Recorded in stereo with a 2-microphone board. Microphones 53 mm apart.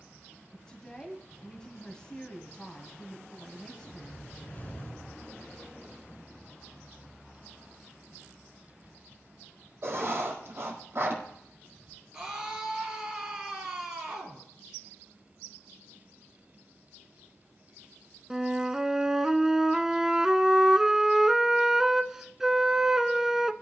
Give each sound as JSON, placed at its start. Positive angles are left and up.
{"t": 0.5, "sound": "a woman speaking", "side_deg": 15, "distance_m": 1.6}
{"t": 3.8, "sound": "a whoosh", "side_deg": 35, "distance_m": 1.3}
{"t": 9.8, "sound": "writing", "side_deg": -50, "distance_m": 4.5}
{"t": 12.1, "sound": "a scream", "side_deg": -10, "distance_m": 4.5}
{"t": 18.3, "sound": "a flute", "side_deg": -10, "distance_m": 0.6}